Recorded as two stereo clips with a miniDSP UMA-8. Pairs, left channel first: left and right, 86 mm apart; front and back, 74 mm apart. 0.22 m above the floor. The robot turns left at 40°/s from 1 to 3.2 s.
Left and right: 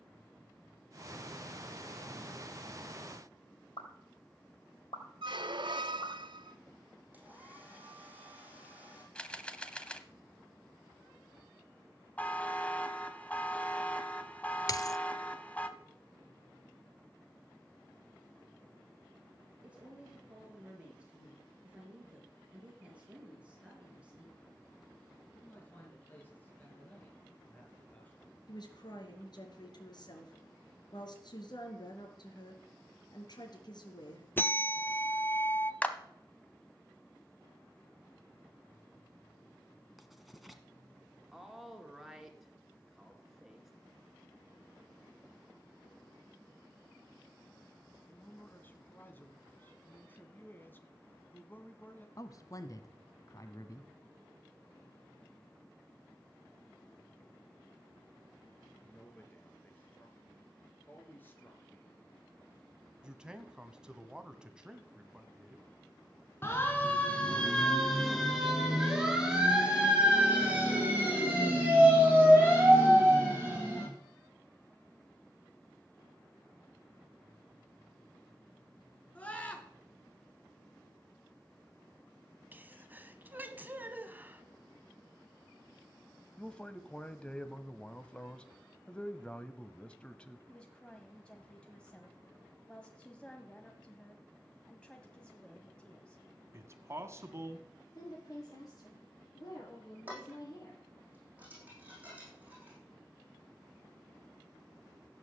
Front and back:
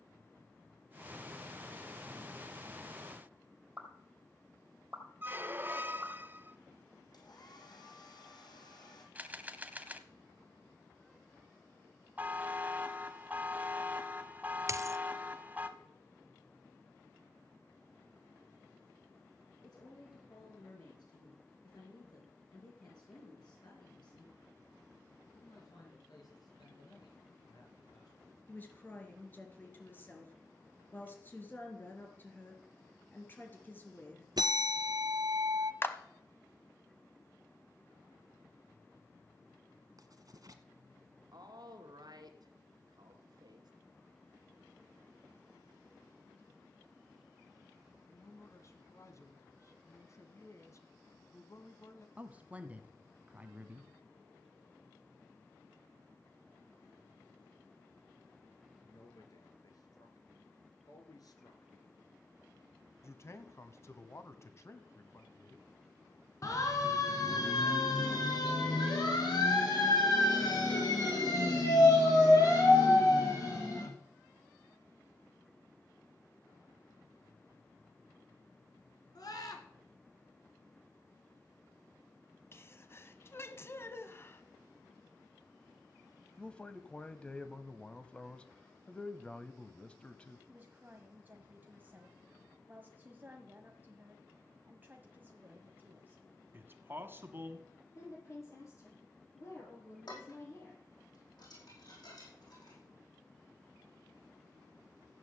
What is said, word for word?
He was crying gently to himself, whilst Suzanne ran up to her and tried to kiss away. All right, called Fate. No more surprise awards. The interview is, we will report it. Oh, splendid, cried Ruby. Always struck me. Your tank comes to the water to drink, replied Gabe. You will find a quiet day among the wildflowers a very valuable rest or two. He was crying gently to himself, whilst Suzanne ran up to her and tried to kiss away the tears. It's possible. Then the prince answered, where, O woman, is my hair?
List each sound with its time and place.
3.8 s a pop: 105° left, 3.5 m
5.2 s a squeak: 115° right, 0.5 m
7.1 s a hair dryer: 20° right, 3.5 m
9.2 s a camera shutter: 150° left, 1.0 m
12.2 s a buzzer: 140° left, 1.1 m
14.7 s a dropped coin: 135° left, 0.6 m
19.6 s a woman speaking: 15° right, 5 m
25.4 s a man speaking: 20° left, 5 m
28.5 s a woman speaking: 60° left, 4 m
34.4 s a bell: 155° left, 0.8 m
35.8 s a clap: 30° left, 1.2 m
40.0 s writing: straight behind, 1.4 m
41.3 s a woman speaking: straight behind, 2.5 m
48.1 s a man speaking: 30° left, 1.5 m
52.2 s a man speaking: 115° left, 1.4 m
58.8 s a man speaking: 25° left, 3 m
63.0 s a man speaking: 15° right, 1.4 m
66.4 s a siren: 30° left, 2.5 m; by 73.8 s 30° right, 8.5 m
79.2 s a scream: 15° left, 3 m
82.5 s a sneeze: 35° right, 1.2 m
86.4 s a man speaking: 40° left, 0.9 m
90.5 s a woman speaking: 155° left, 1.4 m
96.5 s a man speaking: 135° right, 1.6 m
98.0 s a woman speaking: 45° left, 6.5 m
100.1 s dishes clattering: 20° right, 7.5 m